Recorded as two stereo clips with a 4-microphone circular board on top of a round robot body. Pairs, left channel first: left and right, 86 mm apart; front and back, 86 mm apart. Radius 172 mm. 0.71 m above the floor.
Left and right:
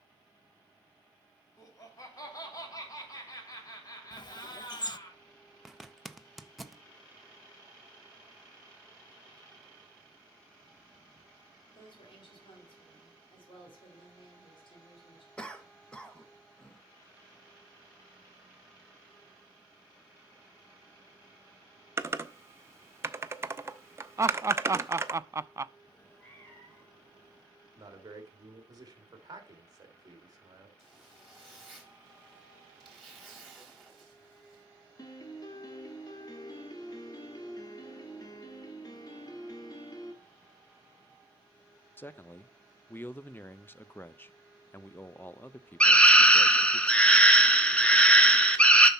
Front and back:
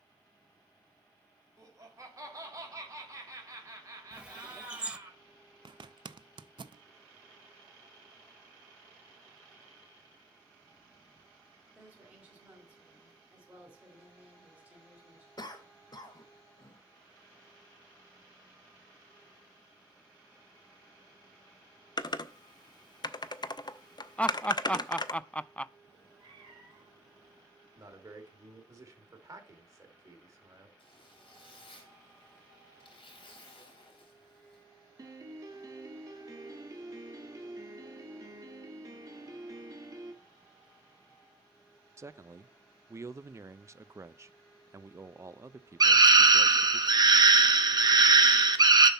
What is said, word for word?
Those were anxious moments for me, as well as for the young man who was ten years older. Not a very convenient position for packing, said Katie, smiling. Secondly, we owe the Veneerings a grudge, and we owe all other people a grudge of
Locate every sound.
1.6 s laughter: 135° left, 2.5 m
4.1 s a bird: 105° left, 0.6 m
5.7 s a zipper: straight behind, 0.6 m
11.8 s a woman speaking: 105° left, 3 m
15.4 s a cough: 15° left, 1.4 m
22.0 s typing on a keyboard: 30° right, 0.6 m
24.2 s laughter: 65° right, 0.5 m
25.9 s a cat meowing: 160° left, 2.0 m
27.8 s a man speaking: 135° right, 2.0 m
30.8 s a zipper: 5° left, 3 m
35.0 s a piano: 135° left, 1.3 m
42.0 s a man speaking: 145° left, 0.5 m
45.8 s a scream: 165° left, 1.4 m